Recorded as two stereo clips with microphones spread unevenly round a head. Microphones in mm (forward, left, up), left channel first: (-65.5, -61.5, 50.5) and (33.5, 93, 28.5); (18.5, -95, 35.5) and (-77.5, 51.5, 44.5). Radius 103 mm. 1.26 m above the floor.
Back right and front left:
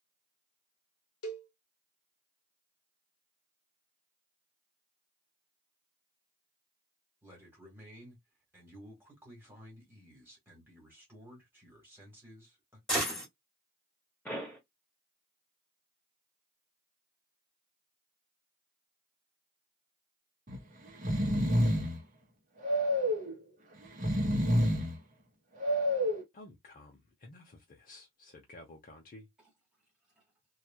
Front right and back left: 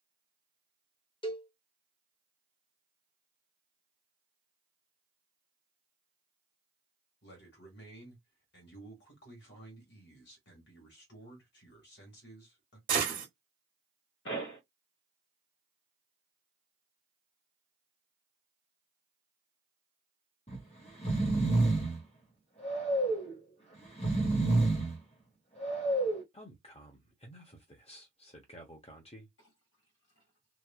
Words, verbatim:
Let it remain, and you will quickly find ease and be restored to your senses again. Come, come, enough of this, said Cavalcanti.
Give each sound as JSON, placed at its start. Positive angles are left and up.
{"t": 1.2, "sound": "a cowbell", "azimuth_deg": -120, "distance_m": 0.7}
{"t": 7.2, "sound": "a man speaking", "azimuth_deg": -20, "distance_m": 1.4}
{"t": 12.9, "sound": "a gunshot", "azimuth_deg": 155, "distance_m": 1.2}
{"t": 14.2, "sound": "a pop", "azimuth_deg": -50, "distance_m": 1.3}
{"t": 20.5, "sound": "snoring", "azimuth_deg": 5, "distance_m": 0.7}
{"t": 26.3, "sound": "a man speaking", "azimuth_deg": -90, "distance_m": 0.7}
{"t": 29.4, "sound": "a clink", "azimuth_deg": -30, "distance_m": 1.3}